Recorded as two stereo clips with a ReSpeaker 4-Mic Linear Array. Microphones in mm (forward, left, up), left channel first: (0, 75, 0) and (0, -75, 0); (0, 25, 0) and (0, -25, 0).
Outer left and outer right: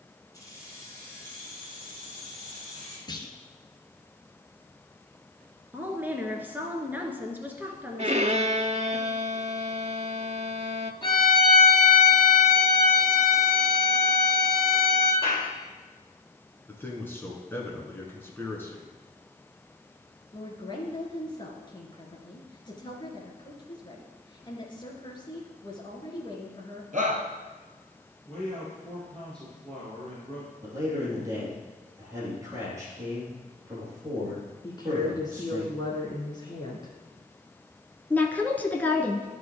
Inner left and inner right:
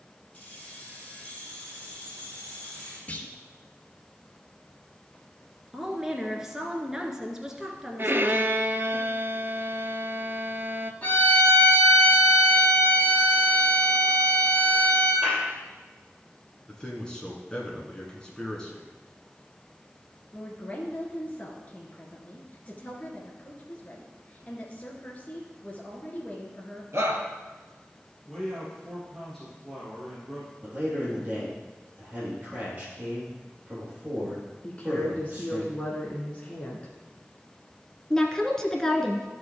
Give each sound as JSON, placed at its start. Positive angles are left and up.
{"t": 0.3, "sound": "keys jangling", "side_deg": 25, "distance_m": 3.0}
{"t": 3.1, "sound": "a clunk", "side_deg": 30, "distance_m": 1.0}
{"t": 5.7, "sound": "a woman speaking", "side_deg": -10, "distance_m": 1.4}
{"t": 8.0, "sound": "a violin", "side_deg": -50, "distance_m": 0.6}
{"t": 11.0, "sound": "a violin", "side_deg": 30, "distance_m": 3.5}
{"t": 15.2, "sound": "a clap", "side_deg": 20, "distance_m": 3.0}
{"t": 16.7, "sound": "a man speaking", "side_deg": 15, "distance_m": 1.5}
{"t": 20.3, "sound": "a woman speaking", "side_deg": 30, "distance_m": 2.0}
{"t": 26.9, "sound": "a shout", "side_deg": -60, "distance_m": 2.0}
{"t": 28.2, "sound": "a man speaking", "side_deg": 5, "distance_m": 3.5}
{"t": 30.6, "sound": "a man speaking", "side_deg": -20, "distance_m": 3.5}
{"t": 34.6, "sound": "a woman speaking", "side_deg": 30, "distance_m": 1.2}
{"t": 38.1, "sound": "a woman speaking", "side_deg": 10, "distance_m": 1.3}